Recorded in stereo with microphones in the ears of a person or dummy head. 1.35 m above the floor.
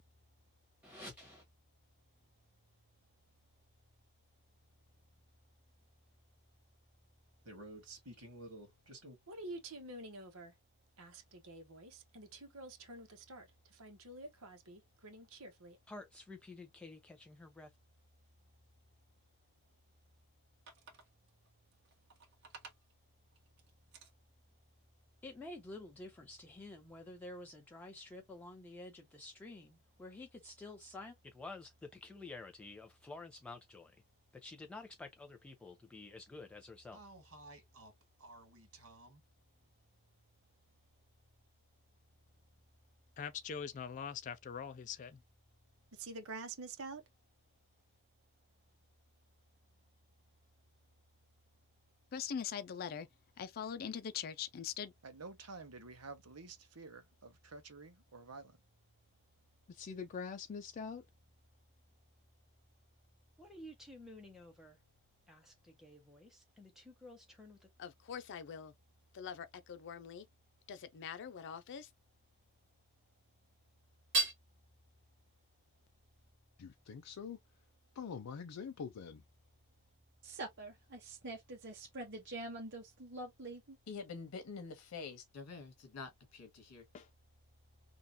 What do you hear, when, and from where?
0.8 s a whoosh: 5° right (ahead or behind), 1.4 m
7.5 s a man speaking: 75° right (ahead or behind), 1.7 m
9.3 s a woman speaking: 80° right, 1.3 m
15.9 s a woman speaking: 5° left (ahead or behind), 0.7 m
20.7 s a running tap: 65° right (ahead or behind), 1.5 m
25.2 s a woman speaking: 10° left (ahead or behind), 1.3 m
31.2 s a man speaking: 5° left (ahead or behind), 0.7 m
36.9 s a man speaking: 75° right (ahead or behind), 2 m
43.2 s a man speaking: 35° left (ahead or behind), 0.6 m
45.9 s a woman speaking: 70° right (ahead or behind), 0.9 m
52.1 s a woman speaking: 50° left (ahead or behind), 0.6 m
55.0 s a man speaking: 75° right (ahead or behind), 0.9 m
59.7 s a woman speaking: 40° left (ahead or behind), 0.5 m
63.4 s a woman speaking: centre (ahead or behind), 1.0 m
67.8 s a woman speaking: 60° left (ahead or behind), 0.7 m
74.1 s hammering: 45° right (ahead or behind), 1.3 m
76.6 s a man speaking: 80° left, 0.6 m
80.2 s a woman speaking: 60° right (ahead or behind), 0.9 m
83.9 s a woman speaking: 75° left (ahead or behind), 1.3 m
85.3 s a man speaking: 75° left (ahead or behind), 1.8 m
87.0 s a snare drum: 35° left (ahead or behind), 0.6 m